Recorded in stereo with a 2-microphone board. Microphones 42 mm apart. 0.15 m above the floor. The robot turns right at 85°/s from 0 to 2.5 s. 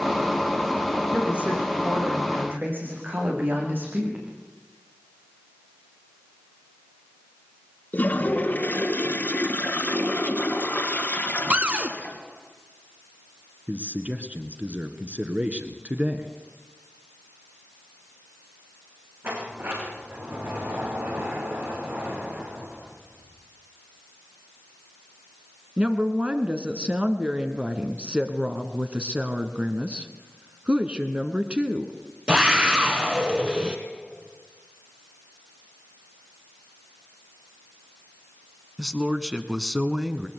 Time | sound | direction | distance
1.1 | a woman speaking | 170° right | 7.5 m
7.9 | a toilet flushing | 50° left (ahead or behind) | 2 m
11.5 | a cupboard door | 35° right (ahead or behind) | 1.5 m
13.7 | a man speaking | 40° right (ahead or behind) | 1.8 m
19.2 | a sliding door | 65° right (ahead or behind) | 6 m
25.8 | a woman speaking | 30° right (ahead or behind) | 1.6 m
32.3 | a scream | 25° right (ahead or behind) | 1.4 m
38.8 | a man speaking | 15° right (ahead or behind) | 1.0 m